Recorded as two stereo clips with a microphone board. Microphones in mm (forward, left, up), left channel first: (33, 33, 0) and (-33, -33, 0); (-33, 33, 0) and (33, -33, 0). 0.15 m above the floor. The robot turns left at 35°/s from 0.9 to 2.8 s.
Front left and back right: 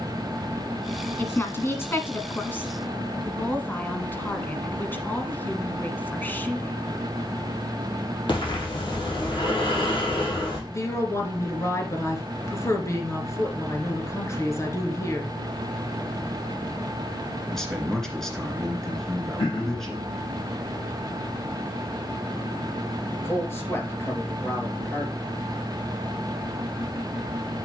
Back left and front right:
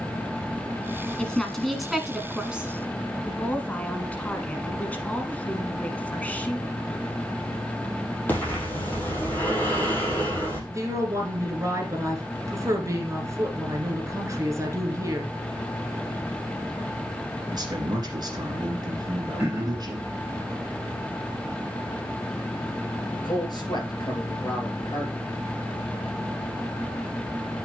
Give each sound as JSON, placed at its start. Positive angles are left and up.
{"t": 1.2, "sound": "a woman speaking", "azimuth_deg": 65, "distance_m": 1.1}
{"t": 3.2, "sound": "a woman speaking", "azimuth_deg": 85, "distance_m": 1.1}
{"t": 8.3, "sound": "breathing", "azimuth_deg": 70, "distance_m": 4.5}
{"t": 10.7, "sound": "a woman speaking", "azimuth_deg": 0, "distance_m": 2.5}
{"t": 17.5, "sound": "a man speaking", "azimuth_deg": -40, "distance_m": 2.5}
{"t": 19.4, "sound": "throat clearing", "azimuth_deg": 30, "distance_m": 3.5}
{"t": 23.1, "sound": "a man speaking", "azimuth_deg": 105, "distance_m": 3.0}